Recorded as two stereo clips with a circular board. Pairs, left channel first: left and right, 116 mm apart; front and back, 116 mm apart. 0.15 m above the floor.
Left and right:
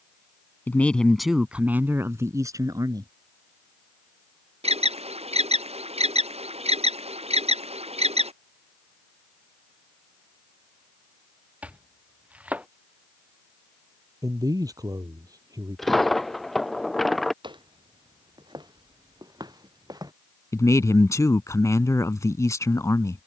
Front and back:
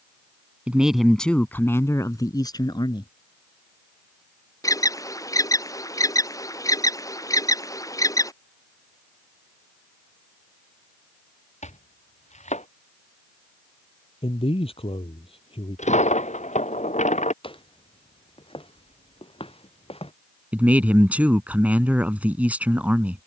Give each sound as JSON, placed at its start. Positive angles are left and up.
{"t": 0.7, "sound": "a man speaking", "azimuth_deg": 125}
{"t": 4.6, "sound": "an alarm", "azimuth_deg": -60}
{"t": 11.6, "sound": "chopping", "azimuth_deg": -10}
{"t": 14.2, "sound": "a man speaking", "azimuth_deg": -35}
{"t": 15.8, "sound": "a dropped coin", "azimuth_deg": 0}
{"t": 17.4, "sound": "footsteps", "azimuth_deg": -40}
{"t": 20.5, "sound": "a man speaking", "azimuth_deg": 115}